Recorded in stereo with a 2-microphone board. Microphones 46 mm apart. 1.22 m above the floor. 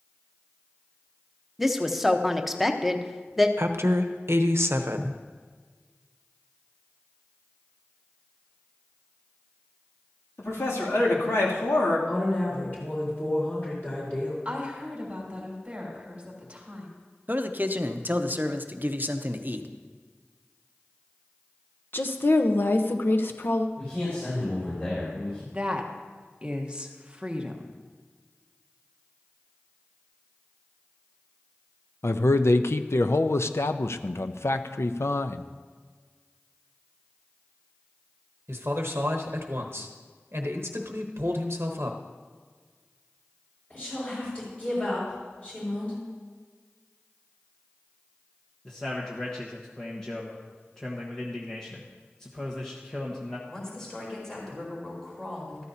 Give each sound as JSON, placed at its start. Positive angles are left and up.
{"t": 1.6, "sound": "a woman speaking", "side_deg": -5, "distance_m": 0.9}
{"t": 3.6, "sound": "a woman speaking", "side_deg": -70, "distance_m": 0.8}
{"t": 10.4, "sound": "a man speaking", "side_deg": 80, "distance_m": 2.5}
{"t": 12.1, "sound": "a woman speaking", "side_deg": 40, "distance_m": 4.5}
{"t": 14.4, "sound": "a woman speaking", "side_deg": -25, "distance_m": 3.5}
{"t": 17.3, "sound": "a man speaking", "side_deg": -45, "distance_m": 0.7}
{"t": 21.9, "sound": "a woman speaking", "side_deg": 50, "distance_m": 0.9}
{"t": 23.8, "sound": "a man speaking", "side_deg": 40, "distance_m": 5.5}
{"t": 25.5, "sound": "a woman speaking", "side_deg": -25, "distance_m": 1.1}
{"t": 32.0, "sound": "a man speaking", "side_deg": 75, "distance_m": 0.6}
{"t": 38.5, "sound": "a man speaking", "side_deg": -65, "distance_m": 1.0}
{"t": 43.7, "sound": "a woman speaking", "side_deg": 40, "distance_m": 6.0}
{"t": 48.6, "sound": "a man speaking", "side_deg": 15, "distance_m": 1.3}
{"t": 53.5, "sound": "a woman speaking", "side_deg": 10, "distance_m": 4.5}